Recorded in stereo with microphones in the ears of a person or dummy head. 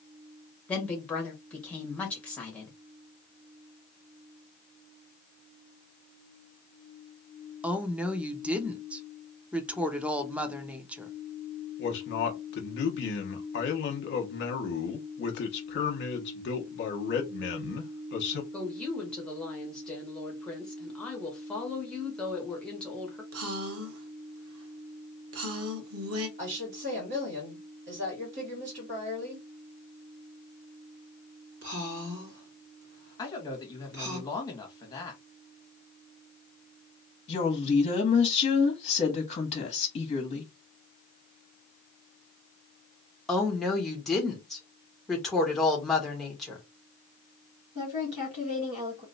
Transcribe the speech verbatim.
Then Big Brother became much excited. "Oh, no, you didn't," retorted Old Mother Nature. "Was not the Nubian island of Meru, with its pyramids built by red men, a simple..." "Go you into the lion's den, Lord Prince, and I will follow you, though it were into old Her..." Paul, Paul, when... "I should say a million. Is that your figure, Mister Brierly?" Paul... "I don't know that you have known me long enough for that." "Your leader, monsieur?" said the Comtesse eagerly. "Oh, no, you didn't," retorted Old Mother Nature. "Never in captivating eloquence.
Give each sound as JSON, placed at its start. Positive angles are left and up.
{"t": 0.7, "sound": "a woman speaking", "side_deg": 10, "distance_m": 1.4}
{"t": 7.6, "sound": "a woman speaking", "side_deg": -5, "distance_m": 0.5}
{"t": 11.8, "sound": "a man speaking", "side_deg": 55, "distance_m": 1.0}
{"t": 18.5, "sound": "a woman speaking", "side_deg": 10, "distance_m": 1.4}
{"t": 23.3, "sound": "a woman speaking", "side_deg": -80, "distance_m": 1.3}
{"t": 26.4, "sound": "a woman speaking", "side_deg": -45, "distance_m": 2.5}
{"t": 31.6, "sound": "a woman speaking", "side_deg": -60, "distance_m": 1.6}
{"t": 33.2, "sound": "a man speaking", "side_deg": 25, "distance_m": 1.4}
{"t": 37.3, "sound": "a woman speaking", "side_deg": 35, "distance_m": 1.2}
{"t": 43.3, "sound": "a woman speaking", "side_deg": 5, "distance_m": 1.3}
{"t": 47.8, "sound": "a woman speaking", "side_deg": -35, "distance_m": 1.4}